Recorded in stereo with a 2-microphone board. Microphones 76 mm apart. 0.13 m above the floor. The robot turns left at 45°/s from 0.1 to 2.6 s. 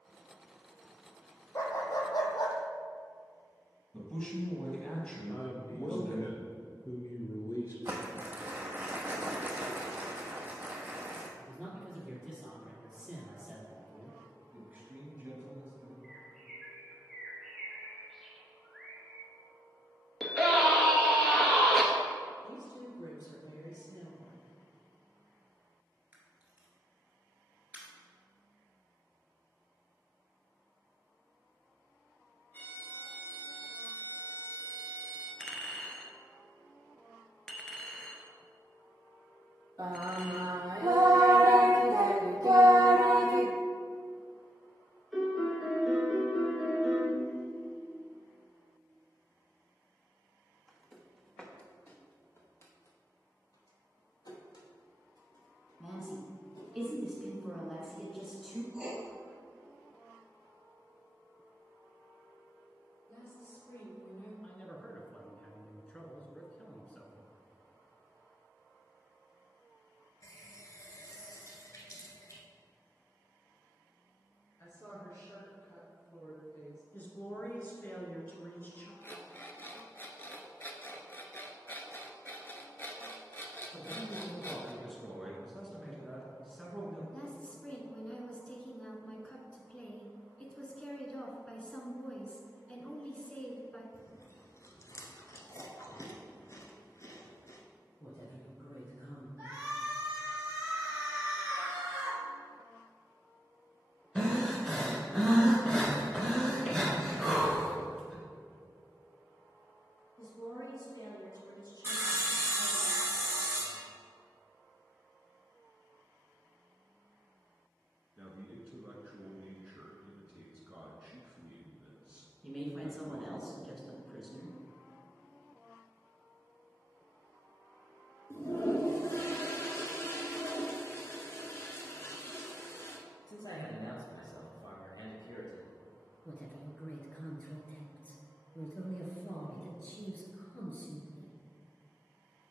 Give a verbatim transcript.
The pushing away action was there. Who you released. It's not because of your dishonor or sin I said that. The extreme gentleness of the These two groups are very similar. Nancy, isn't this pin for Alexia just too quick? Last spring, when I... I never heard of one having any troubles or killing himself. I saw her shortcut forward face. His glorious failure to reach child. Last spring, when I was taking out my cup to play, it was carried off by some boys and only saved by... Whatever you pray to come. His glorious failures were his child. You may find someone else just a prisoner. Since I had announced myself a farmer and a Puritan. Whatever your great contract ends, were it only a flaw that achieves consummation.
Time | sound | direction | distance
1.6 | a dog barking | 145° left | 1.0 m
3.9 | a man speaking | 10° left (ahead or behind) | 2.5 m
5.3 | a man speaking | 50° left (ahead or behind) | 1.6 m
7.8 | crumpling | 25° right (ahead or behind) | 1.3 m
11.4 | a man speaking | 10° right (ahead or behind) | 3 m
14.5 | a man speaking | 25° right (ahead or behind) | 2.5 m
16.0 | a bird | centre (ahead or behind) | 1.1 m
20.2 | a scream | centre (ahead or behind) | 2 m
22.4 | a woman speaking | 60° left (ahead or behind) | 2.5 m
26.1 | a camera shutter | 20° right (ahead or behind) | 2.0 m
32.5 | a violin | 25° left (ahead or behind) | 1.2 m
35.4 | a clink | 10° left (ahead or behind) | 1.0 m
39.8 | singing | 55° right (ahead or behind) | 0.8 m
45.1 | a piano | 5° right (ahead or behind) | 1.9 m
50.7 | footsteps | 5° right (ahead or behind) | 1.8 m
55.8 | a woman speaking | 5° right (ahead or behind) | 1.7 m
58.7 | writing | 10° right (ahead or behind) | 2.5 m
63.1 | a woman speaking | 30° left (ahead or behind) | 2.5 m
64.4 | a man speaking | 20° left (ahead or behind) | 1.1 m
70.2 | a running tap | 45° left (ahead or behind) | 1.1 m
74.6 | a woman speaking | 45° left (ahead or behind) | 2.5 m
76.9 | a woman speaking | 25° left (ahead or behind) | 1.4 m
79.0 | an alarm clock | 30° left (ahead or behind) | 0.8 m
83.7 | a man speaking | centre (ahead or behind) | 1.6 m
87.1 | a woman speaking | 15° left (ahead or behind) | 1.2 m
93.9 | chewing | 45° left (ahead or behind) | 0.9 m
98.0 | a woman speaking | 60° left (ahead or behind) | 2.5 m
99.4 | a shout | 20° right (ahead or behind) | 2 m
104.2 | breathing | 10° left (ahead or behind) | 1.9 m
110.2 | a woman speaking | 60° left (ahead or behind) | 3 m
111.8 | sawing | 35° right (ahead or behind) | 1.1 m
118.2 | a man speaking | 15° right (ahead or behind) | 1.2 m
122.4 | a woman speaking | centre (ahead or behind) | 1.4 m
128.3 | a toilet flushing | 35° left (ahead or behind) | 0.9 m
133.3 | a man speaking | 60° left (ahead or behind) | 2 m
136.2 | a woman speaking | 25° left (ahead or behind) | 1.6 m